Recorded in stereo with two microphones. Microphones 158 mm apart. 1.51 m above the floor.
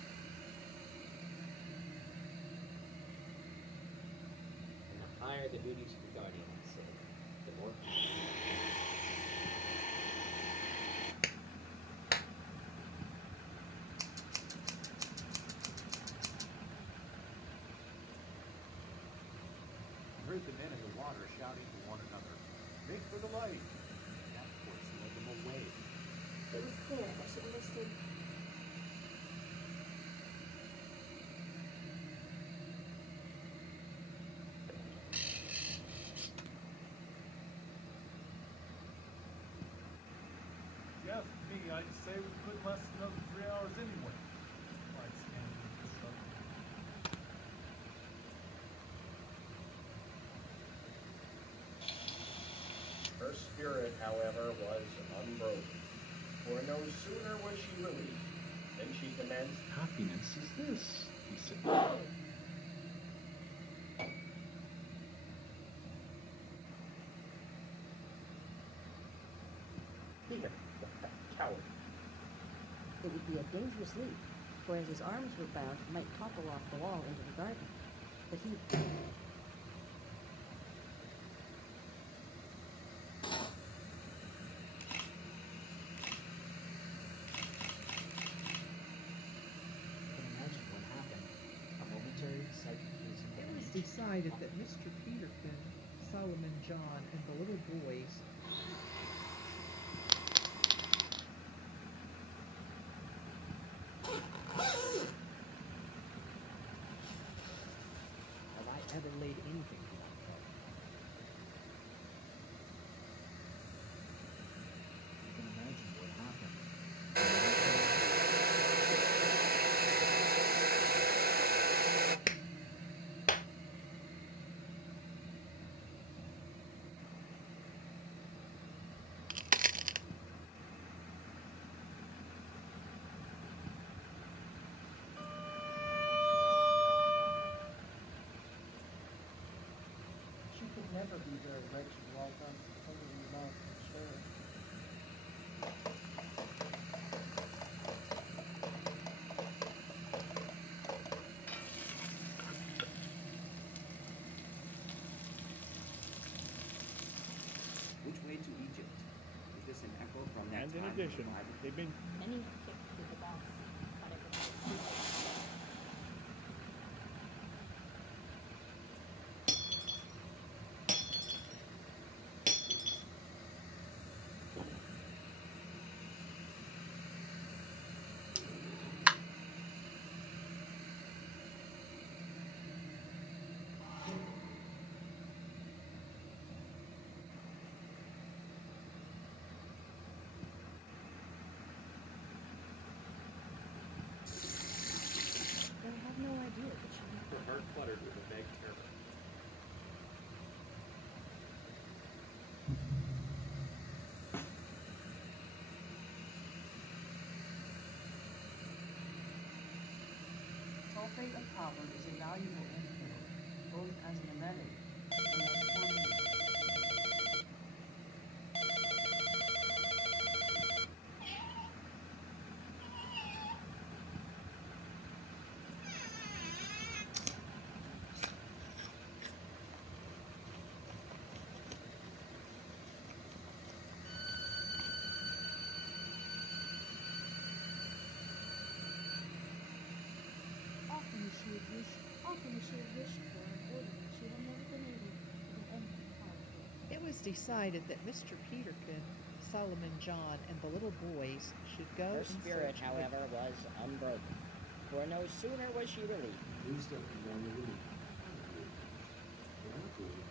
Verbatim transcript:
And the higher the duties of the Guardians, so the, the more people. Heard the men in the water shouting to one another, "Make for the light!" That voice led them away. It was clear that she understood. If you ask me, I'd say we couldn't last another three hours anyway, replied Stanley with a shrug. Her spirit, however, was unbroken, for no sooner was she released than she commenced. Happiness is this, he said. Dear, what a coward. It would be a dangerous leap, for as his arms were bound, he might topple off the wall into the garden. But he... I can imagine what happened. A momentary psychic hazing of It was decided that Mister Peterkin, Solomon John, and the little boys Have I ever laid anything to that charge? I can imagine what happened. She could never be very wretched while thus tenderly loved and cherished. Which way to Egypt? Is this an echo from that and time in addition, in the Bible? They've been... Many have kicked through the box, but it was not proof. I have no idea that she has... Her heart fluttered with a vague terror. Sulfate of copper is a valuable antidote, both as an emetic and as tormenting. Often as she had wished, often as she had wished for an order, she had never been able to get anything tolerable. It was decided that Mister Peterkin, Solomon John, and the little boys should go. Her spirit, however, was unbroken, for no sooner was she released. He paced up and down the room, probably at first, but afterward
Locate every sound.
4.9 s a man speaking: 35° right (ahead or behind), 6 m; by 7.7 s 50° right (ahead or behind), 5.5 m
7.8 s a blender: 50° left (ahead or behind), 2.5 m
11.2 s a clap: 80° left, 1.2 m
14.0 s scissors: 20° right (ahead or behind), 1.5 m
20.2 s a man speaking: 20° right (ahead or behind), 3.5 m
26.5 s a woman speaking: 15° right (ahead or behind), 5.5 m
34.7 s a bird: 10° right (ahead or behind), 2 m
36.4 s snoring: 40° right (ahead or behind), 3.5 m
41.0 s a man speaking: 15° left (ahead or behind), 4 m
47.0 s snoring: 35° left (ahead or behind), 1.3 m
51.8 s frying: 35° left (ahead or behind), 1.8 m
53.2 s a man speaking: 5° left (ahead or behind), 7 m
59.7 s a man speaking: 5° right (ahead or behind), 1.7 m
61.6 s a scream: 30° left (ahead or behind), 0.6 m
64.0 s a piano: 40° right (ahead or behind), 5 m
70.3 s a man speaking: 30° right (ahead or behind), 6 m
73.0 s a woman speaking: 20° right (ahead or behind), 1.8 m
78.7 s a door slam: 65° left (ahead or behind), 2 m
83.2 s cutlery clinking: 30° left (ahead or behind), 0.8 m
84.8 s a camera shutter: 10° left (ahead or behind), 4.5 m
90.0 s a man speaking: 30° left (ahead or behind), 5.5 m
93.4 s a woman speaking: 75° left (ahead or behind), 1.2 m
98.4 s a blender: 20° left (ahead or behind), 3 m
100.1 s a pop: 30° right (ahead or behind), 0.6 m
104.0 s a zipper: 30° left (ahead or behind), 2.5 m
108.5 s a man speaking: 65° left (ahead or behind), 0.8 m
115.2 s a man speaking: 15° left (ahead or behind), 1.8 m
117.2 s a hair dryer: 80° right, 1.2 m
122.3 s a clap: 55° left (ahead or behind), 1.5 m
129.0 s a crack: 60° right (ahead or behind), 0.5 m
135.2 s a violin: centre (ahead or behind), 4.5 m
140.5 s a woman speaking: 35° left (ahead or behind), 3 m
145.6 s dripping: 25° left (ahead or behind), 1.2 m
151.5 s frying: 10° left (ahead or behind), 1.7 m
158.0 s a man speaking: 70° left (ahead or behind), 3.5 m
160.5 s a man speaking: 60° right (ahead or behind), 0.7 m
162.0 s a woman speaking: 30° left (ahead or behind), 1.9 m
164.3 s a splash: 35° left (ahead or behind), 7 m
169.5 s breaking glass: 55° right (ahead or behind), 2.5 m
174.5 s a thud: 30° right (ahead or behind), 2 m
178.3 s a pop: 5° right (ahead or behind), 0.9 m
183.8 s dishes clattering: 30° left (ahead or behind), 7.5 m
194.3 s a running tap: 65° left (ahead or behind), 1.6 m
195.8 s a woman speaking: 75° right (ahead or behind), 2 m
197.3 s a man speaking: 75° left (ahead or behind), 3 m
202.7 s a thud: 20° right (ahead or behind), 3.5 m
204.3 s a snare drum: 15° left (ahead or behind), 0.6 m
210.9 s a woman speaking: 20° left (ahead or behind), 4 m
215.1 s a ringtone: 35° left (ahead or behind), 0.8 m
221.2 s a squeak: 55° left (ahead or behind), 1.8 m
225.8 s a squeak: 75° right (ahead or behind), 3 m
227.1 s chewing: 45° right (ahead or behind), 1.3 m
234.1 s a violin: 5° left (ahead or behind), 7.5 m
240.9 s a woman speaking: 20° left (ahead or behind), 1.3 m
242.2 s a woman speaking: 25° right (ahead or behind), 1.6 m
246.9 s a woman speaking: 55° left (ahead or behind), 0.6 m
252.1 s a man speaking: 50° right (ahead or behind), 0.7 m
256.5 s a man speaking: 20° right (ahead or behind), 4.5 m